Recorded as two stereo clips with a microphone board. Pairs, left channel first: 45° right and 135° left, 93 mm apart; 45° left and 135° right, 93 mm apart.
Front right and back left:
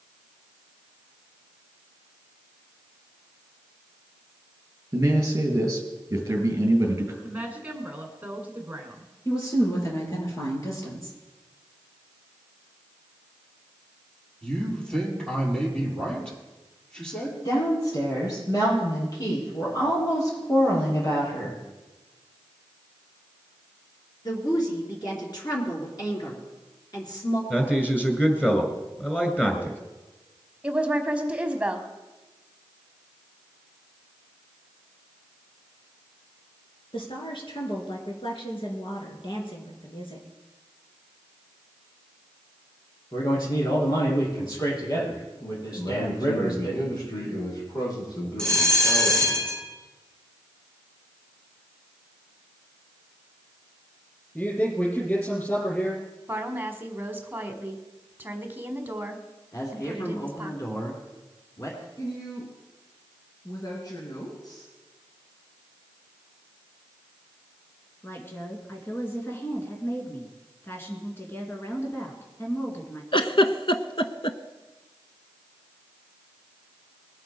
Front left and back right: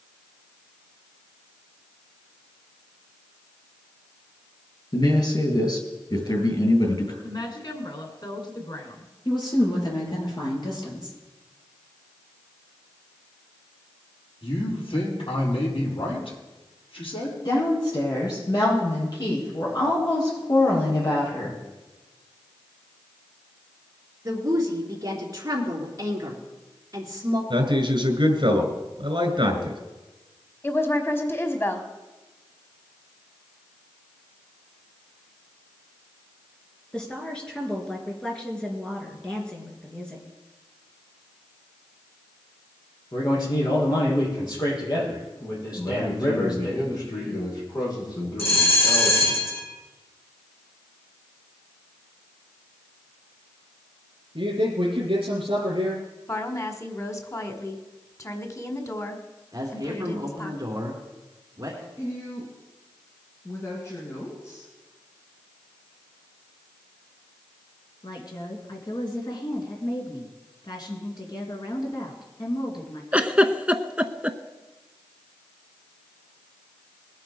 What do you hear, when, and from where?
4.9 s a man speaking: 75° left, 4 m
7.2 s a woman speaking: 65° left, 2.5 m
9.2 s a woman speaking: 10° left, 5 m
14.4 s a man speaking: 35° left, 5 m
17.4 s a woman speaking: 5° left, 7 m
24.2 s a woman speaking: 85° right, 3.5 m
27.5 s a man speaking: 115° right, 2 m
30.6 s a woman speaking: 70° left, 1.2 m
36.9 s a woman speaking: 35° right, 3.5 m
43.1 s a man speaking: 5° left, 7 m
45.7 s a man speaking: straight ahead, 7.5 m
48.4 s a bell: 35° left, 4.5 m
54.4 s a man speaking: 120° right, 3.5 m
56.3 s a woman speaking: 80° left, 1.6 m
59.5 s a man speaking: 90° right, 3 m
62.0 s a woman speaking: 5° right, 3 m
68.0 s a woman speaking: 20° left, 2.5 m
73.1 s a giggle: 60° right, 0.8 m